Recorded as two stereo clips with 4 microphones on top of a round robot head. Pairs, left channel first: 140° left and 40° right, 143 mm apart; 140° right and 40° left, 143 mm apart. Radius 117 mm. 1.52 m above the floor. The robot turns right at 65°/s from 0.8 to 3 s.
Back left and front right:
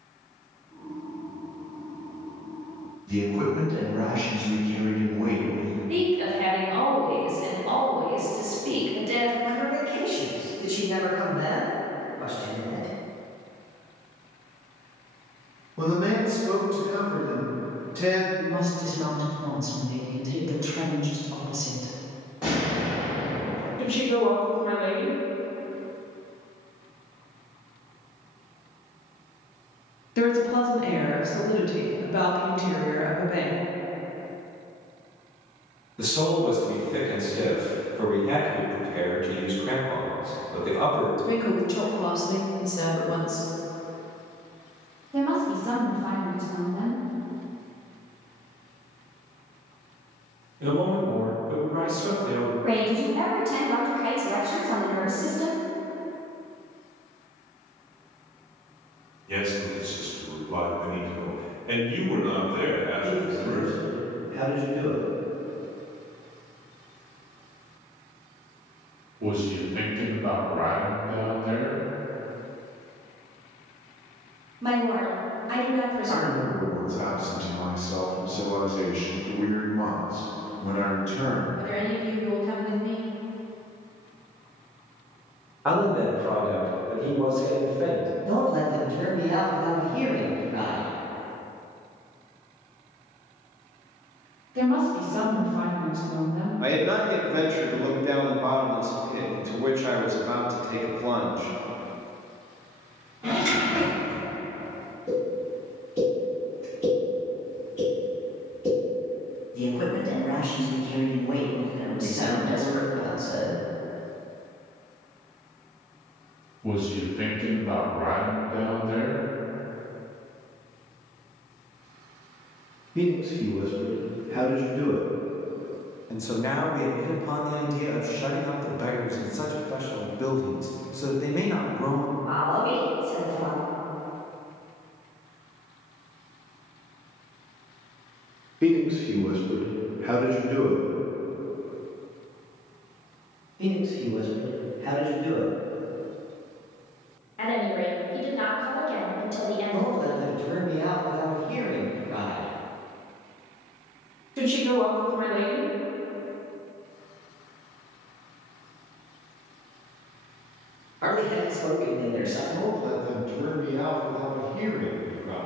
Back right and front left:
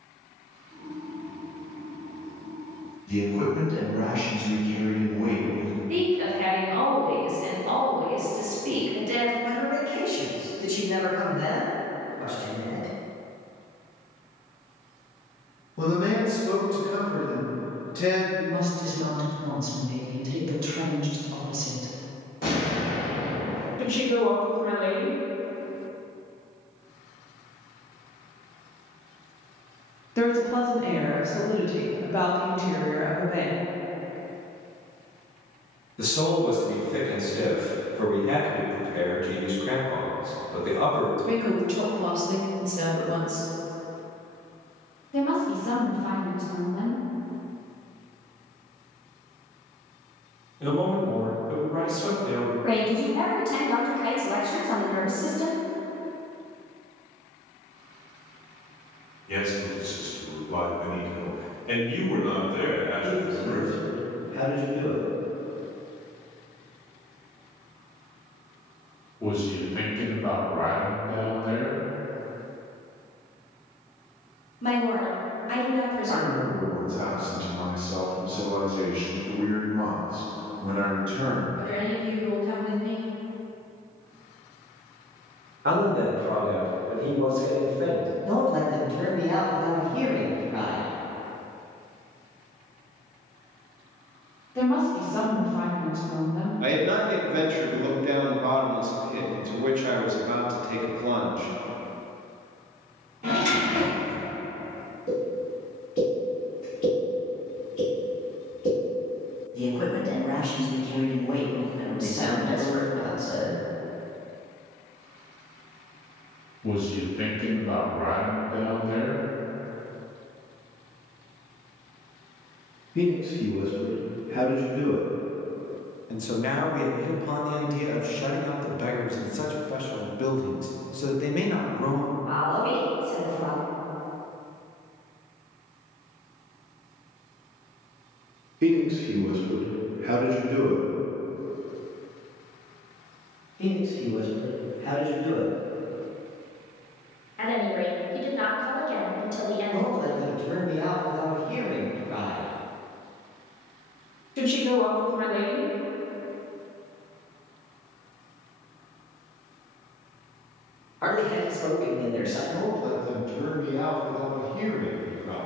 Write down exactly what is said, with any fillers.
The equipment and rations we carried him way away from me. Think of having always and always to speak a dead. And her vacations. Did she never come then? Questioned Ned. When the man spoke to comfort him, Ted... You must dismount at once, my lady, and take the train just opposite. Can she go up with my lady? There is a pleasant air of solidity about the interior of Urbane. The sole was to be thick and stiff, for we had to be prepared to use crampons, but the upper... Sprinkle with chalk plaster and serve at once. There must be some refinement among them. In a moment more, it would rise swiftly over... Ray, did you ever attend Doctor Kite's lectures on the nervous system? Yes, little sister, replied Benito. And you were not there, as you Please, were. Understood. How did you do it? Was you thinking about riding down there? My lord, I do not presume. I remember once absenting myself from civilization for weary months. When I returned... Are there any of you who will come with me? Alan then cried out that he was getting faint. Don't let them turn me out without hearing, he cried. There must be some refinement among them. I had not yet ventured to look down the bottomless pit into which I was about to take a plunge. The equipment and rations we carried him way away from. You sound desperate, God said. Was you thinking about riding down there? Phoenix, he whispered, how did you do it? And so now we have hit upon the idea of shutting out the beggars in such special buildings, so that they may not roam... I'll obey, said the frog. Phoenix, he whispered, how did you do it? Phoenix, he whispered, how did you do it? At any rate, he did not come again until the end. Don't let them turn me out without hearing, he cried. Can she go up with my lady? Hardly had he spoken than their son... Don't let them turn me out without hearing, he cried.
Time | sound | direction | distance
3.1 | a man speaking | 105° right | 0.9 m
5.9 | a woman speaking | 5° left | 0.6 m
9.4 | a man speaking | 160° right | 0.8 m
15.8 | a man speaking | 115° right | 1.4 m
18.4 | a woman speaking | 30° left | 0.5 m
22.4 | an explosion | 125° right | 1.0 m
23.8 | a woman speaking | 170° right | 0.6 m
30.2 | a woman speaking | 145° left | 0.5 m
36.0 | a man speaking | 125° right | 1.4 m
41.2 | a woman speaking | 75° left | 0.6 m
45.1 | a woman speaking | 110° right | 0.6 m
50.6 | a man speaking | 50° right | 1.2 m
52.6 | a woman speaking | 90° right | 0.5 m
59.3 | a man speaking | 105° right | 1.2 m
63.0 | a man speaking | 80° right | 0.9 m
69.2 | a man speaking | 70° right | 0.9 m
74.6 | a woman speaking | 105° right | 1.0 m
76.1 | a man speaking | 100° left | 0.7 m
81.5 | a woman speaking | 120° right | 1.4 m
85.7 | a man speaking | 40° left | 0.7 m
88.3 | a man speaking | 55° right | 1.4 m
94.5 | a woman speaking | 65° right | 1.1 m
96.6 | a man speaking | 30° left | 0.5 m
103.2 | a drawer | 25° left | 0.9 m
105.1 | a pop | 110° right | 1.1 m
109.5 | a man speaking | 160° left | 0.9 m
112.0 | a man speaking | 150° left | 1.0 m
116.6 | a man speaking | 120° right | 1.4 m
123.0 | a man speaking | 120° right | 1.4 m
126.1 | a man speaking | 155° right | 0.5 m
132.2 | a woman speaking | 110° right | 1.1 m
138.6 | a man speaking | 40° left | 0.6 m
143.6 | a man speaking | 100° right | 1.3 m
147.4 | a woman speaking | 175° right | 0.7 m
149.7 | a man speaking | 60° right | 1.0 m
154.4 | a woman speaking | 115° right | 0.9 m
161.0 | a man speaking | 55° right | 1.1 m
162.5 | a man speaking | 75° right | 0.8 m